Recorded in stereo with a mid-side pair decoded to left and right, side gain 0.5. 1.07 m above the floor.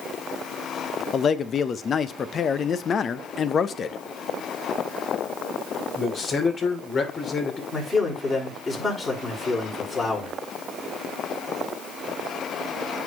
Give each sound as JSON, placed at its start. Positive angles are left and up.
{"t": 1.1, "sound": "a man speaking", "azimuth_deg": 45, "distance_m": 0.7}
{"t": 6.0, "sound": "a man speaking", "azimuth_deg": 40, "distance_m": 3.0}
{"t": 7.7, "sound": "a man speaking", "azimuth_deg": 25, "distance_m": 4.5}